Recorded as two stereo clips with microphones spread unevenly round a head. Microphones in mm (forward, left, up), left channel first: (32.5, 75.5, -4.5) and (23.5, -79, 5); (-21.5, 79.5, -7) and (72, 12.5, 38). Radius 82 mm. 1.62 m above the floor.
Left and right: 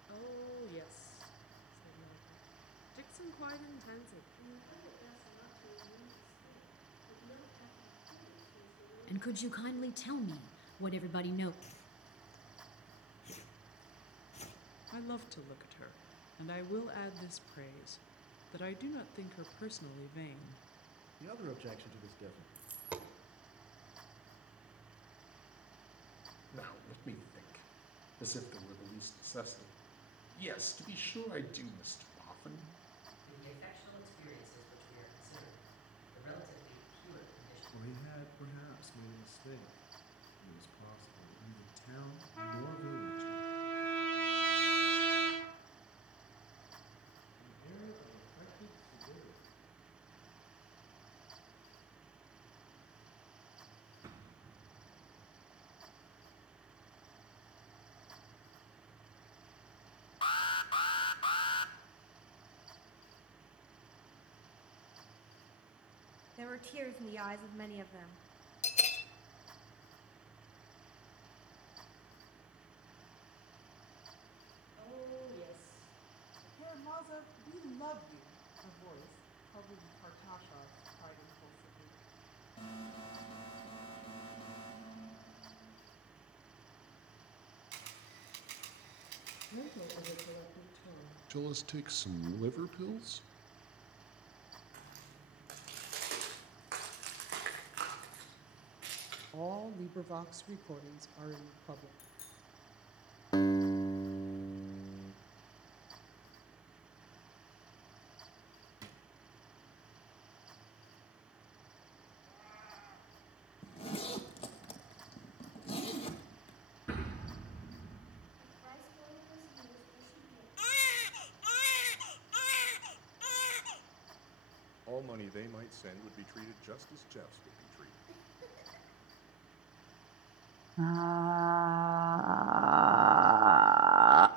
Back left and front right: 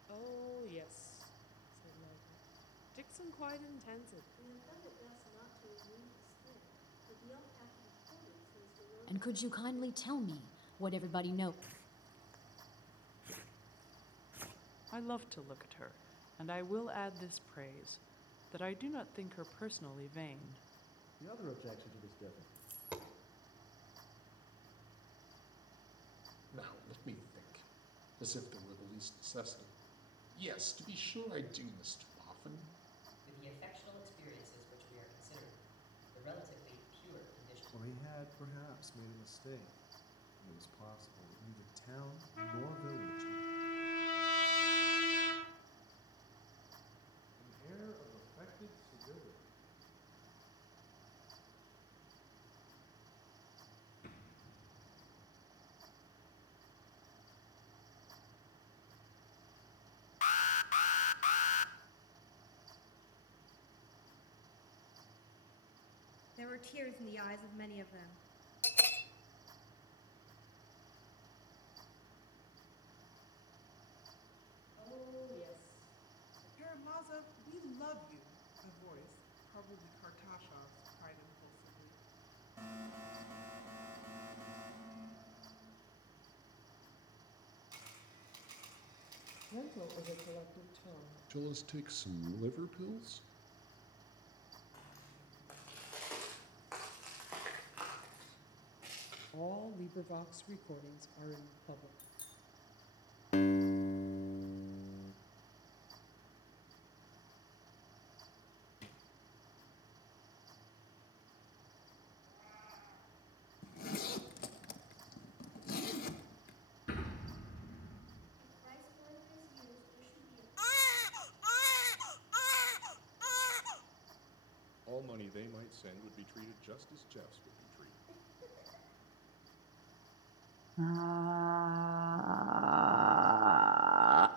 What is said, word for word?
Oh, yes, said Maggie. Dixon quite intensely. And could you kindly tell me what everybody knows? I love to look at her, and I will add this praise, that I do not think her personally vain. The other objection to this difference. Now, let me think, as if there were the least necessity. Yes, to be sure I do, Mister Boffin. In the affectional experiences which we are considering, the relatively pure condition. Well, he had perhaps made a mistake. It was possible that neither town nor village. An air of affected civility. There were tears in the eyes of many of them. Oh, yes. Karamazov, we love you. Her voice, covered with Kartashov's, quite impulsively. Gentle is a collective tone. Shall us take some liver pills? All LibriVox recordings are in public. All money they might send would be treated just as Jeff's would be treated. Ah.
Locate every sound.
0.1 s a woman speaking: 115° left, 0.8 m
4.4 s a woman speaking: 75° left, 5 m
9.1 s a woman speaking: 80° left, 0.9 m
11.6 s a whoosh: 35° left, 1.1 m
14.9 s a woman speaking: 65° left, 0.8 m
21.2 s a man speaking: 145° right, 1.4 m
22.6 s a dropped coin: 25° right, 1.5 m
26.5 s a man speaking: 10° left, 2.5 m
33.2 s a man speaking: 105° left, 7 m
37.7 s a man speaking: 80° left, 1.7 m
42.4 s a trumpet: 170° left, 6 m
47.4 s a man speaking: 60° left, 3 m
54.0 s an explosion: 165° right, 1.1 m
60.2 s an alarm: 150° left, 0.7 m
66.4 s a woman speaking: 170° right, 1.3 m
68.6 s a bell: 55° left, 0.8 m
74.8 s a woman speaking: 155° right, 4.5 m
76.6 s a woman speaking: 155° left, 1.8 m
82.6 s an alarm: 30° left, 5.5 m
87.7 s a camera shutter: 95° right, 3.5 m
89.5 s a woman speaking: 95° left, 2 m
91.3 s a man speaking: 65° right, 0.8 m
94.7 s footsteps: 135° right, 4 m; by 99.2 s 100° right, 6.5 m
99.3 s a woman speaking: 165° right, 1.0 m
102.0 s a bicycle bell: 90° left, 4 m
103.3 s a guitar: 140° left, 0.5 m
108.8 s a drawer: 155° right, 1.6 m
112.2 s a cat meowing: 10° right, 4.5 m
113.6 s a zipper: 145° left, 1.4 m
116.9 s an explosion: 165° left, 6.5 m
118.4 s a woman speaking: 25° right, 8 m
120.6 s a baby crying: 70° left, 0.6 m
124.9 s a man speaking: 25° right, 1.0 m
128.1 s a giggle: 75° right, 2.5 m
130.8 s frying: 35° right, 0.7 m